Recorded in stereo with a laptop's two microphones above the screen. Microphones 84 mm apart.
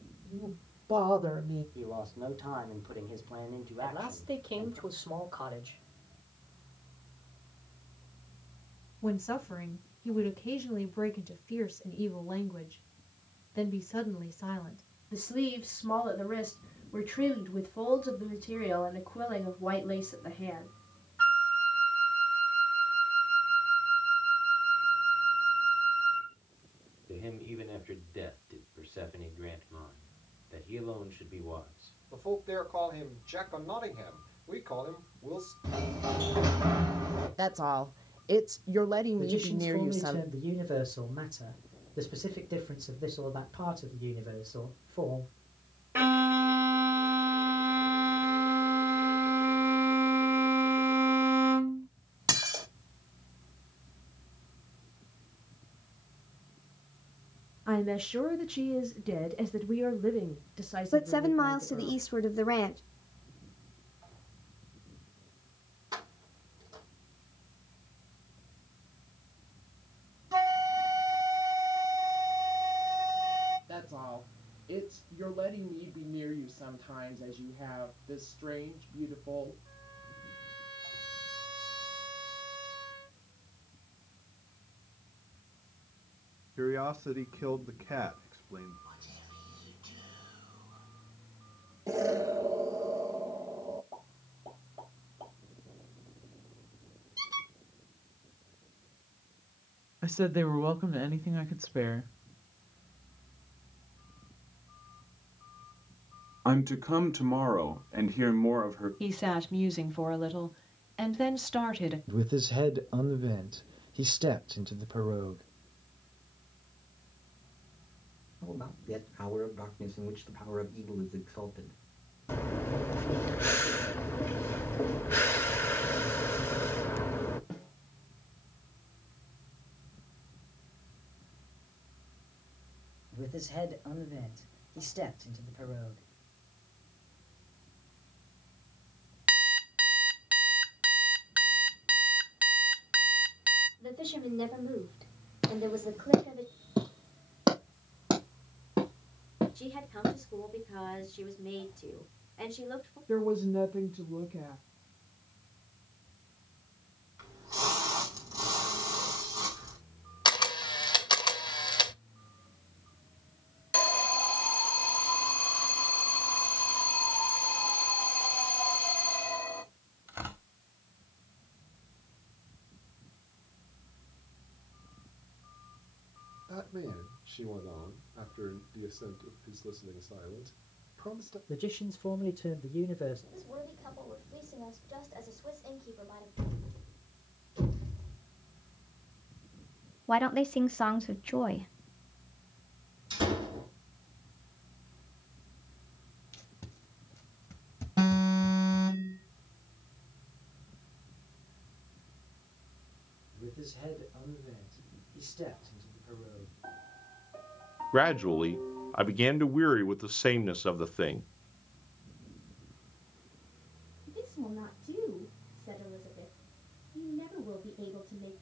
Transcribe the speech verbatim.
You bother me. He lost no time in putting his plan into action. At last they came to a small cottage. When suffering, he would occasionally break into fierce and evil language, then be suddenly silent. The sleeves, small at the wrist, were trimmed with folds of the material and a quilling of white lace at the hand. To him, even after death, did Persephone grant mine, that he alone should be wise. The folk there call him Jack o' Nottingham. We call him Wilson. That's all. It's you're letting me be near you some... Magicians formally term the universal matter, the specific difference of this or that part of the universal, form. I am as sure that she is dead as that we are living, decisively. But seven miles to the eastward of the ranch. That's all. It's you're letting me be near you sometimes as you have this strange, beautiful... Curiosity killed the cat, explained. Whatever you do. I said they were welcome to anything I could spare. I'm to come tomorrow and hear more of her. He sat musing for a little, and then started. With his head unbent, he stepped into the pirogue. How about that hour of darkness in which the power of evil is exalted? With his head unbent, he stepped into the pirogue. The fisherman never moved, and there was the click of it. She had come to school because she was made to, and she looked for... There was nothing to look at. That man, she went on, after the assent of his listening silence, promised to... Magicians formerly termed the universe... This worthy couple were fleecing us just as a Swiss innkeeper might have... Why don't they sing songs of joy? With his head unbent, he stepped into the pirogue. Gradually, I began to weary with the sameness of the thing. This will not do, said Elizabeth. You never will be able to make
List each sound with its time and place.
0.3 s a woman speaking: 85° right, 3 m; by 1.6 s 80° right, 1.3 m
1.8 s a man speaking: 55° right (ahead or behind), 2.5 m
3.8 s a man speaking: 70° right (ahead or behind), 2.5 m
9.0 s a woman speaking: 30° left (ahead or behind), 1.5 m
15.1 s a woman speaking: 25° left (ahead or behind), 2 m
21.2 s a flute: 15° left (ahead or behind), 1.7 m
27.1 s a man speaking: 20° right (ahead or behind), 3 m
32.1 s a man speaking: 35° right (ahead or behind), 3 m
35.6 s a sliding door: 55° right (ahead or behind), 1.7 m
37.4 s a woman speaking: 45° right (ahead or behind), 0.6 m
39.2 s a man speaking: 60° right (ahead or behind), 3.5 m
46.0 s a violin: 30° right (ahead or behind), 1.0 m
52.3 s dishes clattering: 50° right (ahead or behind), 1.0 m
57.7 s a woman speaking: 10° right (ahead or behind), 0.9 m
60.9 s a woman speaking: 40° left (ahead or behind), 0.6 m
65.9 s keys jangling: 55° right (ahead or behind), 2.5 m
70.3 s a flute: 45° right (ahead or behind), 0.7 m
73.7 s a woman speaking: 75° right (ahead or behind), 1.8 m
79.7 s a trumpet: 65° right (ahead or behind), 7 m
86.6 s a man speaking: 35° right (ahead or behind), 0.8 m
88.8 s whispering: 80° right, 7 m
91.9 s an explosion: 40° right (ahead or behind), 0.7 m
93.9 s a pop: 75° right (ahead or behind), 4.5 m
97.2 s a squeak: 45° right (ahead or behind), 1.4 m
100.0 s a woman speaking: 30° right (ahead or behind), 0.7 m
106.5 s a man speaking: 40° right (ahead or behind), 1.3 m
109.0 s a woman speaking: centre (ahead or behind), 1.2 m
112.1 s a man speaking: 65° right (ahead or behind), 0.6 m
118.4 s a man speaking: 10° left (ahead or behind), 2 m
122.3 s breathing: 25° left (ahead or behind), 0.7 m
127.5 s a snare drum: 10° left (ahead or behind), 2.5 m
133.1 s a man speaking: 40° right (ahead or behind), 2 m
139.3 s an alarm clock: 15° right (ahead or behind), 0.6 m
143.8 s a woman speaking: 80° right, 4 m
145.4 s footsteps: centre (ahead or behind), 1.0 m; by 150.2 s 75° right (ahead or behind), 5 m
149.6 s a woman speaking: 5° left (ahead or behind), 2.5 m
153.1 s a woman speaking: 20° right (ahead or behind), 0.9 m
157.2 s a splash: 45° right (ahead or behind), 3 m
160.2 s a camera shutter: 65° left (ahead or behind), 0.6 m
163.7 s an alarm: 20° left (ahead or behind), 0.8 m
170.1 s tearing paper: 25° right (ahead or behind), 1.5 m
176.5 s a man speaking: 65° right (ahead or behind), 3 m
181.5 s a man speaking: 30° left (ahead or behind), 0.7 m
183.3 s a woman speaking: 45° right (ahead or behind), 4.5 m
186.4 s a thud: 80° right, 2.0 m
190.1 s a woman speaking: 10° left (ahead or behind), 0.6 m
193.1 s a door slam: 70° right (ahead or behind), 8 m
196.3 s tape being pulled: 30° left (ahead or behind), 1.2 m
198.0 s an alarm: 60° right (ahead or behind), 3.5 m
203.3 s a man speaking: 70° right (ahead or behind), 5.5 m
206.6 s a piano: 35° right (ahead or behind), 3 m
207.9 s a man speaking: 10° left (ahead or behind), 0.6 m
214.1 s a woman speaking: 65° right (ahead or behind), 5 m